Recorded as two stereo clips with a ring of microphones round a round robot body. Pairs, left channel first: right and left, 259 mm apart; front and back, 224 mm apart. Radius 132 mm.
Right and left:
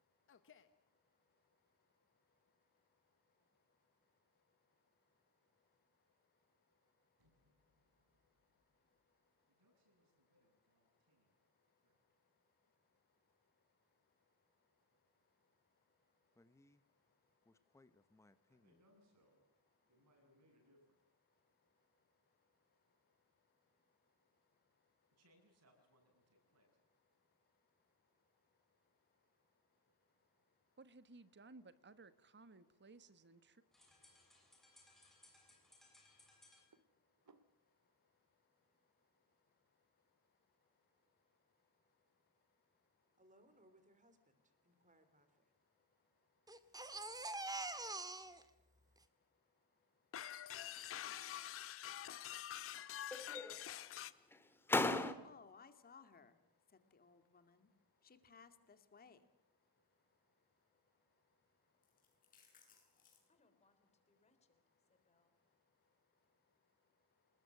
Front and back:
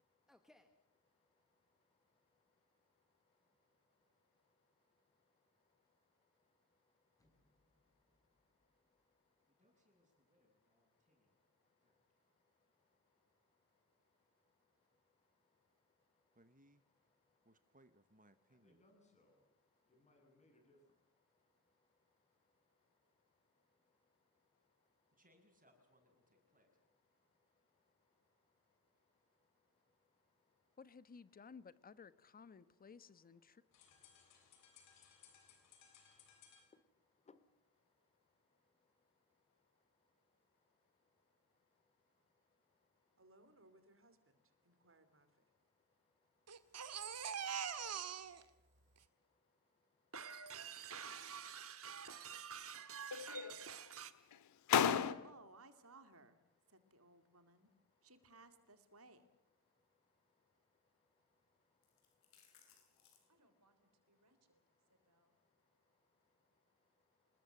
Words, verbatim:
Okay. You don't seem as competitive without tinny. But he was quite of my opinion. Had they done so, it might have made a difference. The change itself is one that will take place. What had he done but utter commonplaces and truth? Alone or with her husband? Inquired Margaret. Oh, I saw her, said the old woman. She passed this way.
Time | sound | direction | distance
0.3 | a man speaking | 90° right | 1.3 m
7.2 | an explosion | 75° left | 9 m
9.5 | a man speaking | 115° left | 9 m
16.4 | a man speaking | 160° right | 0.9 m
18.5 | a man speaking | 60° left | 10 m
25.1 | a man speaking | 125° left | 7.5 m
30.8 | a woman speaking | 45° left | 1.3 m
33.7 | a bird | straight ahead | 7.5 m
36.7 | dishes clattering | 60° left | 1.6 m
43.2 | a woman speaking | 155° left | 3 m
46.5 | a baby crying | 165° left | 1.7 m
50.1 | breaking glass | 135° right | 1.1 m
53.1 | a door slam | 10° right | 1.6 m
55.2 | a woman speaking | 145° right | 2.5 m
61.8 | chewing | 30° right | 8.5 m
63.3 | a woman speaking | 155° right | 3.5 m